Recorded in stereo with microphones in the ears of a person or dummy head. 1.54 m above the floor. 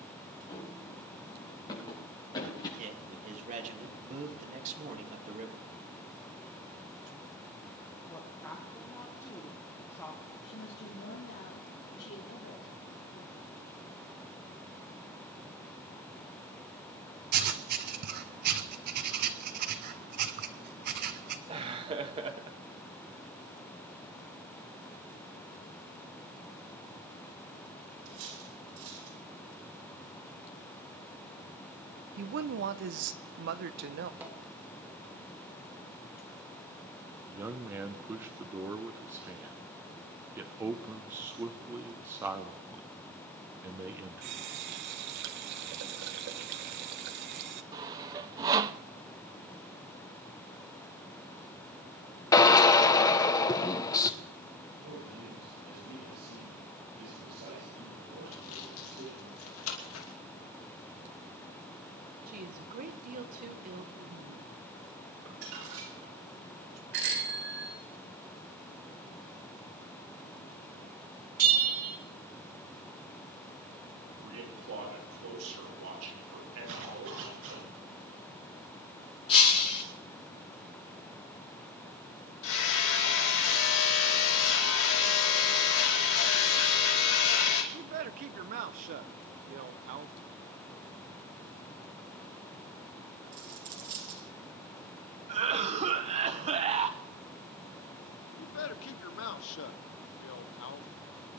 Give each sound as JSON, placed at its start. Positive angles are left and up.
{"t": 0.5, "sound": "running footsteps", "side_deg": 25, "distance_m": 5.0}
{"t": 2.8, "sound": "a man speaking", "side_deg": -40, "distance_m": 2.5}
{"t": 8.1, "sound": "a woman speaking", "side_deg": 15, "distance_m": 1.9}
{"t": 10.4, "sound": "a woman speaking", "side_deg": 65, "distance_m": 3.0}
{"t": 17.3, "sound": "writing", "side_deg": -55, "distance_m": 0.8}
{"t": 21.5, "sound": "laughter", "side_deg": -30, "distance_m": 1.5}
{"t": 28.1, "sound": "cutlery clinking", "side_deg": -75, "distance_m": 4.5}
{"t": 32.2, "sound": "a woman speaking", "side_deg": -45, "distance_m": 0.6}
{"t": 34.2, "sound": "a pop", "side_deg": -10, "distance_m": 2.5}
{"t": 37.3, "sound": "a man speaking", "side_deg": -15, "distance_m": 0.6}
{"t": 44.2, "sound": "a running tap", "side_deg": -50, "distance_m": 0.8}
{"t": 47.7, "sound": "sawing", "side_deg": -20, "distance_m": 0.5}
{"t": 52.3, "sound": "a drill", "side_deg": 20, "distance_m": 1.0}
{"t": 54.8, "sound": "a man speaking", "side_deg": -60, "distance_m": 8.0}
{"t": 58.3, "sound": "sawing", "side_deg": 80, "distance_m": 3.0}
{"t": 62.3, "sound": "a woman speaking", "side_deg": -50, "distance_m": 1.3}
{"t": 65.2, "sound": "crumpling", "side_deg": -85, "distance_m": 5.0}
{"t": 66.9, "sound": "a bicycle bell", "side_deg": -70, "distance_m": 7.5}
{"t": 71.4, "sound": "a bell", "side_deg": -40, "distance_m": 1.1}
{"t": 74.2, "sound": "a man speaking", "side_deg": -80, "distance_m": 5.0}
{"t": 76.7, "sound": "a zipper", "side_deg": -80, "distance_m": 6.0}
{"t": 79.3, "sound": "breaking glass", "side_deg": 35, "distance_m": 7.5}
{"t": 82.4, "sound": "hammering", "side_deg": 70, "distance_m": 2.5}
{"t": 87.7, "sound": "a man speaking", "side_deg": -45, "distance_m": 0.6}
{"t": 93.3, "sound": "a dropped coin", "side_deg": -60, "distance_m": 3.0}
{"t": 95.3, "sound": "a cough", "side_deg": -35, "distance_m": 1.2}
{"t": 98.4, "sound": "a man speaking", "side_deg": 80, "distance_m": 0.8}